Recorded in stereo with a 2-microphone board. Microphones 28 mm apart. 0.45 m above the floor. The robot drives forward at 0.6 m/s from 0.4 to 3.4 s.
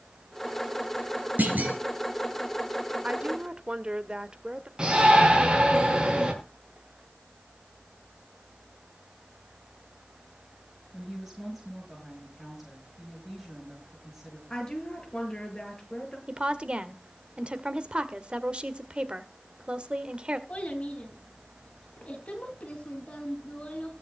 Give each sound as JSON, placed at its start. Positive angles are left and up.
{"t": 1.4, "sound": "a clunk", "side_deg": -85, "distance_m": 4.0}
{"t": 3.0, "sound": "a woman speaking", "side_deg": -40, "distance_m": 1.0}
{"t": 4.8, "sound": "a shout", "side_deg": -30, "distance_m": 5.0}
{"t": 10.9, "sound": "a woman speaking", "side_deg": -5, "distance_m": 8.0}
{"t": 14.5, "sound": "a woman speaking", "side_deg": 25, "distance_m": 7.0}
{"t": 16.3, "sound": "a woman speaking", "side_deg": -40, "distance_m": 1.5}
{"t": 20.5, "sound": "a child speaking", "side_deg": 45, "distance_m": 4.0}